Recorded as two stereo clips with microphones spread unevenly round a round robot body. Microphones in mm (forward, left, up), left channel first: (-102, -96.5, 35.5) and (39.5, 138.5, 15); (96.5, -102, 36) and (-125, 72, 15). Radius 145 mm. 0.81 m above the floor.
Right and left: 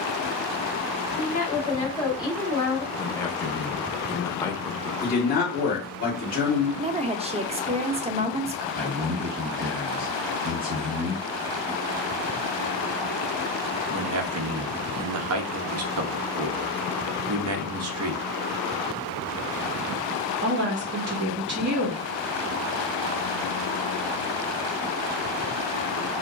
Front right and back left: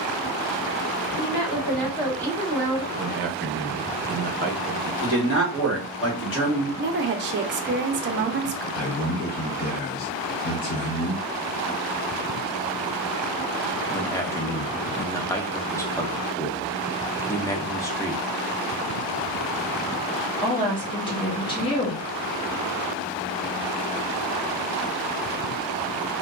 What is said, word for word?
He met with an F O even while... He did not work like the German... Never had she experienced a moment's... I wonder who dares into the room. One afternoon, in the height of his public court, we met in the street. I'll ask him to give it to you.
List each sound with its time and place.
1.2 s a woman speaking: 130° right, 1.0 m; by 2.8 s 45° left, 1.0 m
2.9 s a man speaking: 160° left, 0.6 m
5.0 s a man speaking: 65° right, 1.5 m
6.8 s a woman speaking: 115° left, 0.5 m
8.8 s a man speaking: 15° left, 1.6 m
13.9 s a man speaking: 45° left, 0.6 m
20.4 s a woman speaking: 35° left, 1.1 m